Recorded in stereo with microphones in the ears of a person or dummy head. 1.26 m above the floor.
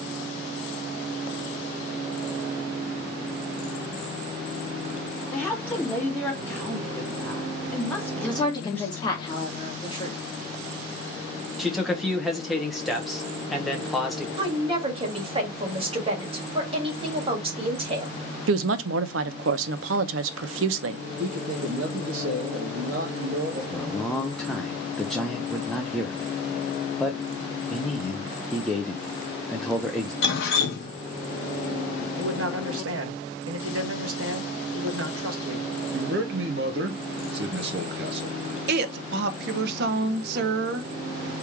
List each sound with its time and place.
5.3 s a woman speaking: 15° left (ahead or behind), 2 m
8.2 s a woman speaking: 25° left (ahead or behind), 1.4 m
11.6 s a man speaking: centre (ahead or behind), 1.2 m
14.4 s a woman speaking: 25° right (ahead or behind), 1.8 m
18.5 s a woman speaking: 70° right (ahead or behind), 0.7 m
21.2 s a man speaking: 70° right (ahead or behind), 1.2 m
23.7 s a man speaking: 5° left (ahead or behind), 0.7 m
30.2 s dripping: 65° left (ahead or behind), 1.1 m
32.1 s a man speaking: 80° right, 1.8 m
35.9 s a man speaking: 55° right (ahead or behind), 0.9 m
38.7 s a woman speaking: 65° right (ahead or behind), 0.8 m